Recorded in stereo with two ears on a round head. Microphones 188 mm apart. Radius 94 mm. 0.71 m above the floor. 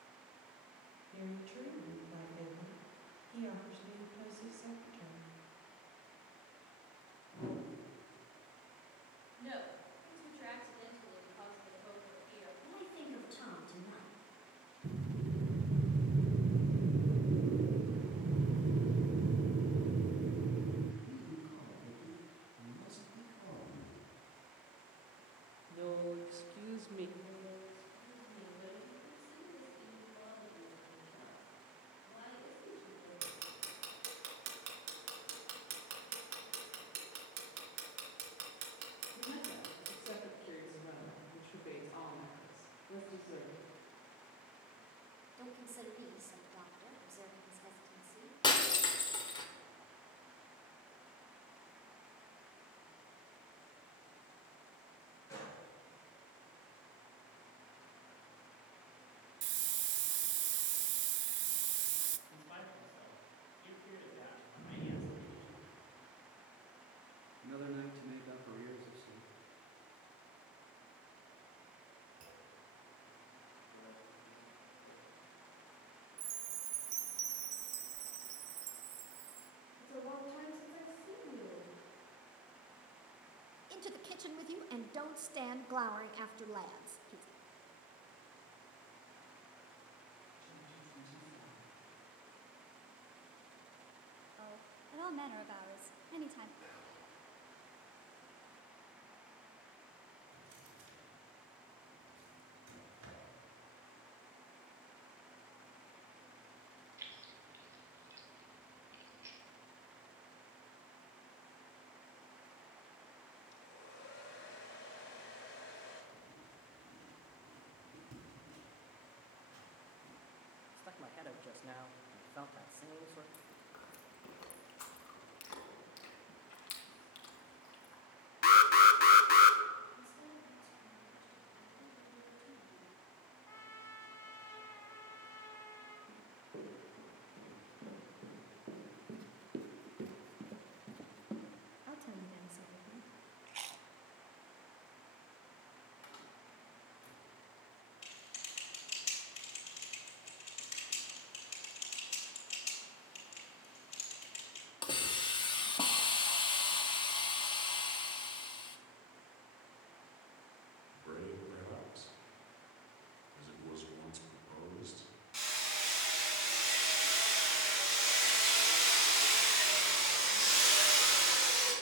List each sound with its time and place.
1.1 s a woman speaking: 30° right (ahead or behind), 2.5 m
7.3 s a whoosh: 20° left (ahead or behind), 5 m
9.4 s a woman speaking: 5° right (ahead or behind), 4.5 m
12.6 s a woman speaking: 25° left (ahead or behind), 4.5 m
14.8 s breathing: 35° right (ahead or behind), 0.5 m
21.0 s a man speaking: 65° right (ahead or behind), 4.5 m
23.5 s a whoosh: 70° left (ahead or behind), 0.6 m
25.7 s a woman speaking: 35° right (ahead or behind), 1.1 m
27.2 s a woman speaking: 30° left (ahead or behind), 5.5 m
33.2 s ticking: 80° right, 3 m
39.1 s a woman speaking: 35° left (ahead or behind), 2 m
45.4 s a woman speaking: 15° right (ahead or behind), 1.7 m
48.4 s breaking glass: 20° left (ahead or behind), 1.5 m
55.3 s a gunshot: 15° left (ahead or behind), 7 m
59.4 s a hiss: 55° right (ahead or behind), 0.6 m
62.3 s a man speaking: 35° left (ahead or behind), 4.5 m
64.6 s a whoosh: 40° left (ahead or behind), 2.5 m
67.4 s a man speaking: 60° right (ahead or behind), 1.1 m
72.2 s a clunk: 40° right (ahead or behind), 2.5 m
73.7 s a microwave: 60° left (ahead or behind), 1.4 m
76.2 s a chime: 50° right (ahead or behind), 1.1 m
79.8 s a woman speaking: 25° left (ahead or behind), 6 m
83.7 s a woman speaking: 20° right (ahead or behind), 0.7 m
90.4 s a woman speaking: 35° right (ahead or behind), 6.5 m
94.4 s a woman speaking: 25° right (ahead or behind), 0.8 m
96.6 s whispering: 5° left (ahead or behind), 2.5 m
100.3 s a drawer: 85° right, 5 m
107.0 s keys jangling: 15° right (ahead or behind), 1.7 m
113.5 s a hair dryer: 50° left (ahead or behind), 2.5 m
116.1 s writing: 80° right, 4.5 m
120.7 s a man speaking: 10° right (ahead or behind), 0.9 m
123.3 s chewing: 90° left, 2 m
128.4 s an alarm: 45° left (ahead or behind), 0.8 m
129.9 s a woman speaking: 50° right (ahead or behind), 4.5 m
133.5 s a trumpet: 15° left (ahead or behind), 1.3 m
136.1 s running footsteps: 35° right (ahead or behind), 6 m; by 141.5 s 5° left (ahead or behind), 1.9 m
141.9 s a woman speaking: 35° right (ahead or behind), 1.3 m
143.5 s chewing: 30° right (ahead or behind), 0.6 m
146.0 s a cupboard door: 25° left (ahead or behind), 2.5 m
148.0 s typing on a keyboard: 30° left (ahead or behind), 3 m
154.8 s a hiss: 25° left (ahead or behind), 0.9 m
160.9 s a man speaking: 75° right (ahead or behind), 2.5 m
165.3 s hammering: centre (ahead or behind), 6.5 m